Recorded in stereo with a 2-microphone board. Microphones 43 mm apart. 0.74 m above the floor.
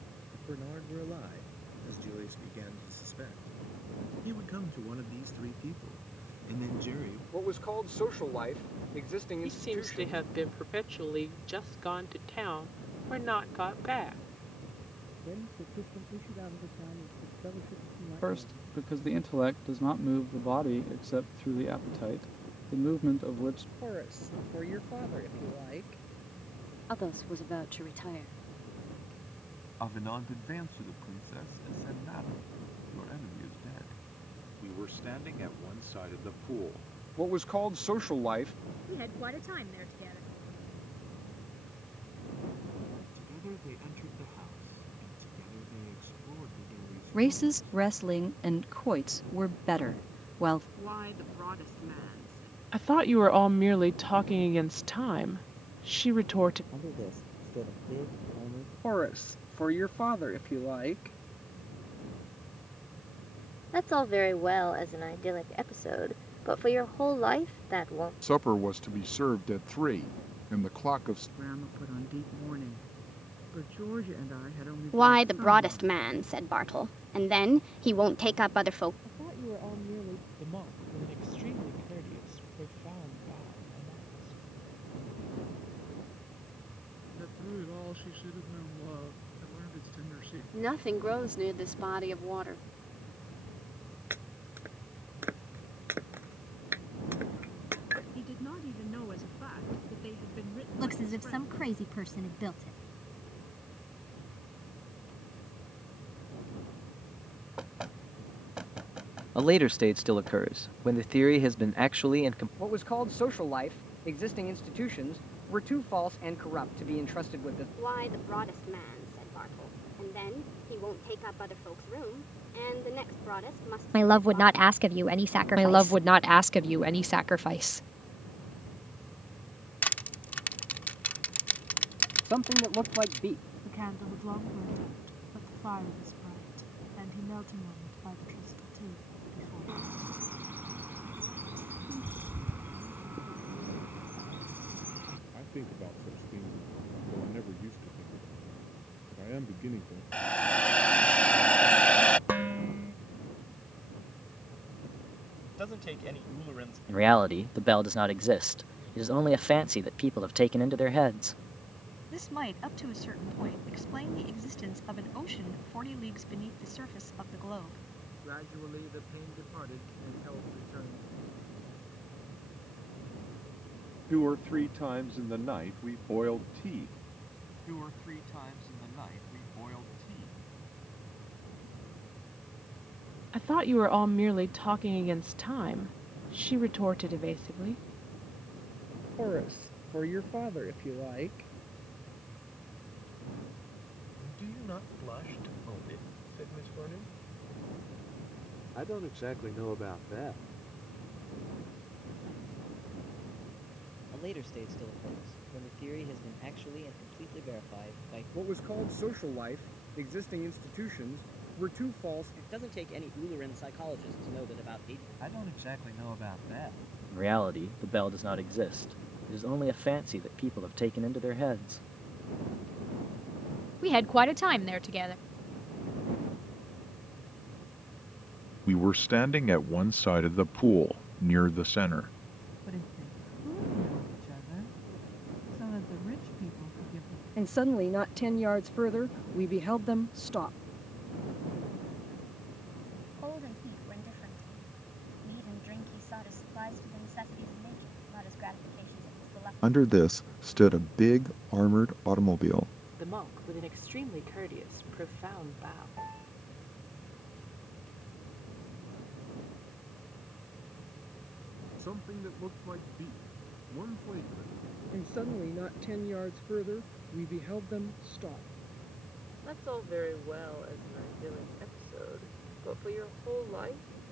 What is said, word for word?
If Bernard were alive, as Julius began to suspect, he would come to one of these three people, and then Jerry. What was called social life, existing He institutions. Seems to have been perpetually just gone to town or not got back. First, because the intellect does not move the body except through the appetite, the movement of which... Horace, or your father, if you like. Others was about to retire. Avenant advanced to the princess and said, Madam, your enemy is dead. We were standing at one side of the pool. What was called social life. We had quite a time there together. Together they entered the house, and together they explored the various... Races, wrestling, and quoits were better, while... Why the broadest man's? I thought you were all merely talking against time, she retorted. Under this stood a big, only... Horace, for your father, if you like. That's all very well as an idyllic episode, but for your whole life, that won't. Supper was to be served at three, and the clock of... Grandma put on deep mourning, but Georgia and I had only... Why the broadest man, said Bartle, and then he won't take up other folk. I thought you were all merely... The monk, with an extremely courteous, profound bow, announced. That through it all she should have known love, and learned its tender secret. Nothing grows near this body of water. He did not even know as a fact that they had been written. Looks as if some crazy person had built it. A later stage still occurs, when the theory has been actually and... What was called social life, existing institutions, were too false and corrupt to be entrusted with the... Why the broadest man, said Bartle, and then he won't take up other folks' room, and the next broadest must... My love would not ask of you any sacrifice. My love would not ask of you any sacrifice. Something that looked like beef. The candle was long burnt out, but the fire was bright, and he knelt a moment by the crystal table. I think about such things, though I never used to think about them. But I am beginning to. It doesn't take any Ullerans. In reality, the bell does not exist. It is only a fancy that people have taken into their heads. This might, up to a certain point, explain the existence of an ocean forty leagues beneath the surface of the globe. Gradually the pain departed and health returned. Two or three times in the night we boiled tea. Two or three times in the night we boiled tea. I thought you were all merely talking against time, she retorted evasively. Horace, or your father, if you like. Do you not blush to own it? Said Miss Vernon. I don't exactly know about that. A later stage still occurs, when the theory has been actually and completely verified by... What was called social life, existing institutions, were too false... It doesn't take any Ulleran psychologist to know that about eight... I don't exactly know about that. In reality, the bell does not exist. It is only a fancy that people have taken into their heads. We had quite a time there together. We were standing at one side of the pool, near the center. But if they could know each other, so that the rich people could give them... And suddenly, not ten yards further, we beheld them stop. Cold and heat were indifferent to him. Meat and drink he sought as supplies for the necessities of nature, not as gratifications of his voluptuous... Under this stood a big, armored automobile. The monk, with an extremely courteous, profound bow. Something that looked like beef, one flavor. And suddenly, not ten yards further, we beheld them stop. That's all very well as an idyllic episode, but for your whole life,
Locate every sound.
0.3 s a man speaking: 65° right (ahead or behind); by 7.2 s 70° right (ahead or behind)
7.3 s a man speaking: 25° left (ahead or behind)
9.4 s a woman speaking: 10° right (ahead or behind)
15.2 s a man speaking: 85° right
18.2 s a man speaking: centre (ahead or behind)
23.8 s a woman speaking: 10° right (ahead or behind)
26.9 s a woman speaking: 40° left (ahead or behind)
29.8 s a man speaking: 60° left (ahead or behind)
34.6 s a man speaking: 55° right (ahead or behind)
37.2 s a man speaking: 20° right (ahead or behind)
38.9 s a woman speaking: 85° right
43.1 s a man speaking: 60° right (ahead or behind)
47.1 s a woman speaking: centre (ahead or behind)
50.8 s a woman speaking: 70° right (ahead or behind)
52.7 s a woman speaking: 5° right (ahead or behind)
56.7 s a man speaking: 65° right (ahead or behind)
58.8 s a woman speaking: 35° left (ahead or behind)
63.7 s a woman speaking: 30° left (ahead or behind)
68.2 s a man speaking: 20° left (ahead or behind)
71.4 s a woman speaking: 45° right (ahead or behind)
74.9 s a woman speaking: 20° right (ahead or behind)
79.0 s a woman speaking: 85° right
80.4 s a woman speaking: 15° right (ahead or behind)
87.2 s a woman speaking: 35° right (ahead or behind)
90.5 s a woman speaking: 30° right (ahead or behind)
94.1 s chopping: 65° right (ahead or behind)
98.2 s a woman speaking: 10° left (ahead or behind)
100.8 s a woman speaking: 15° left (ahead or behind)
107.6 s knocking: 20° right (ahead or behind)
109.3 s a man speaking: 30° right (ahead or behind)
112.6 s a man speaking: 30° left (ahead or behind)
117.8 s a woman speaking: 70° left (ahead or behind)
123.9 s a woman speaking: 45° right (ahead or behind)
125.6 s a woman speaking: centre (ahead or behind)
129.8 s crushing: 40° left (ahead or behind)
132.2 s a man speaking: 45° right (ahead or behind)
133.7 s a woman speaking: 65° right (ahead or behind)
139.7 s a bird: 55° right (ahead or behind)
145.3 s a man speaking: 75° right (ahead or behind)
150.1 s a hiss: 30° left (ahead or behind)
152.3 s dishes clattering: 50° right (ahead or behind)
155.6 s a man speaking: 10° left (ahead or behind)
156.9 s a man speaking: 25° right (ahead or behind)
162.1 s a woman speaking: 5° left (ahead or behind)
168.2 s a man speaking: 85° right
174.1 s a man speaking: 45° right (ahead or behind)
177.7 s a man speaking: 30° left (ahead or behind)
183.3 s a woman speaking: 30° right (ahead or behind)
189.2 s a woman speaking: 30° right (ahead or behind)
194.2 s a man speaking: 40° left (ahead or behind)
198.8 s a man speaking: 10° left (ahead or behind)
204.1 s a man speaking: 5° left (ahead or behind)
208.3 s a man speaking: 85° right
212.5 s a man speaking: 5° right (ahead or behind)
215.2 s a man speaking: 60° right (ahead or behind)
217.1 s a man speaking: 35° right (ahead or behind)
223.8 s a woman speaking: 5° right (ahead or behind)
228.7 s a man speaking: 40° left (ahead or behind)
232.7 s a woman speaking: 20° left (ahead or behind)
237.4 s a woman speaking: 10° left (ahead or behind)
243.2 s a woman speaking: 70° right (ahead or behind)
249.6 s a man speaking: 5° left (ahead or behind)
253.0 s a woman speaking: 55° right (ahead or behind)
256.0 s a piano: 75° right (ahead or behind)
261.8 s a man speaking: 85° right
264.9 s a woman speaking: 25° right (ahead or behind)
269.4 s a woman speaking: 45° right (ahead or behind)